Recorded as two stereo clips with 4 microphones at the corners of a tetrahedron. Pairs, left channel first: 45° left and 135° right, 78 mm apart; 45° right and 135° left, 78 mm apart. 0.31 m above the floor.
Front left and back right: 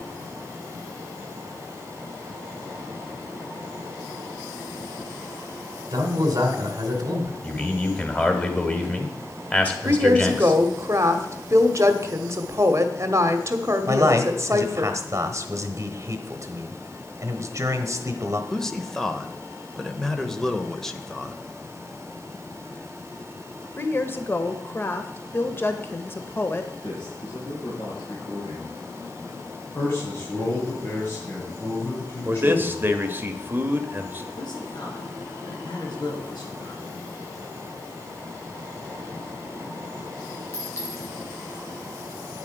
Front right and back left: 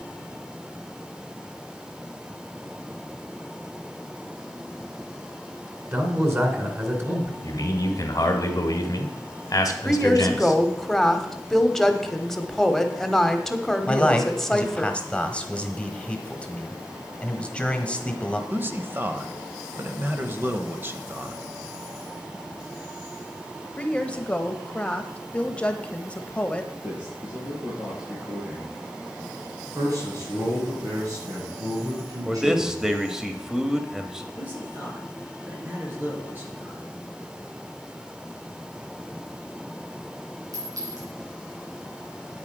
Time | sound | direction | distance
5.9 | a man speaking | 170° right | 2 m
7.4 | a man speaking | 20° right | 1.8 m
9.8 | a woman speaking | 130° right | 1.1 m
13.9 | a man speaking | 115° right | 1.2 m
18.5 | a man speaking | 125° left | 0.9 m
23.8 | a woman speaking | 15° left | 0.9 m
26.8 | a man speaking | 60° left | 5 m
29.8 | a man speaking | 100° left | 3 m
32.2 | a man speaking | 150° right | 1.0 m
34.4 | a man speaking | 70° left | 4 m
40.5 | a clink | 100° left | 5 m